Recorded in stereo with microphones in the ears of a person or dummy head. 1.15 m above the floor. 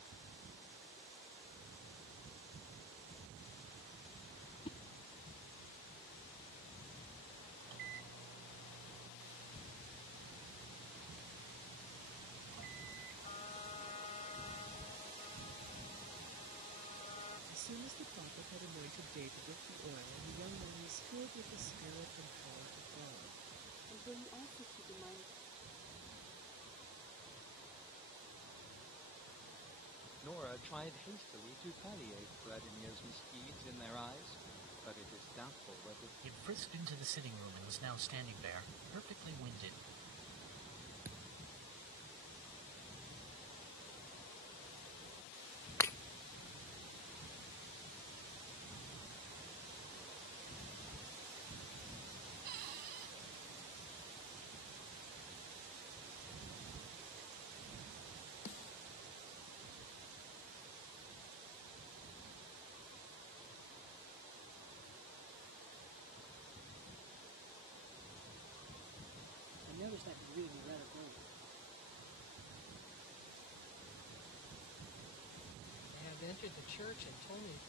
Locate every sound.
4.7 s a whoosh: 30° left (ahead or behind)
7.6 s a microwave: 65° right (ahead or behind)
13.2 s a trumpet: 35° left (ahead or behind)
17.5 s a woman speaking: 50° right (ahead or behind)
23.9 s a woman speaking: 10° left (ahead or behind)
30.2 s a man speaking: 5° left (ahead or behind)
36.2 s a man speaking: 80° right
41.0 s a thud: 15° right (ahead or behind)
45.8 s breaking glass: 15° left (ahead or behind)
52.5 s a cupboard door: 50° right (ahead or behind)
58.5 s a snare drum: 45° left (ahead or behind)
69.7 s a man speaking: 60° right (ahead or behind)
75.9 s a woman speaking: 50° left (ahead or behind)